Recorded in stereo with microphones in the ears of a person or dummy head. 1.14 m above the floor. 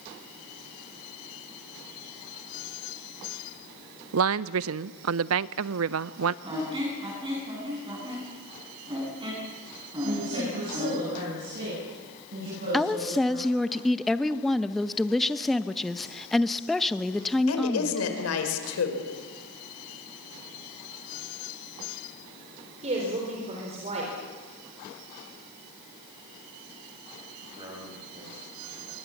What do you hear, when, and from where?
4.1 s a woman speaking: 75° right (ahead or behind), 0.5 m
6.4 s a squeak: 30° right (ahead or behind), 7 m
10.0 s a woman speaking: 55° right (ahead or behind), 8.5 m
12.7 s a woman speaking: 5° left (ahead or behind), 0.8 m
17.5 s a woman speaking: 80° left, 3.5 m
22.8 s a woman speaking: 30° right (ahead or behind), 4 m
27.4 s a man speaking: 40° right (ahead or behind), 5.5 m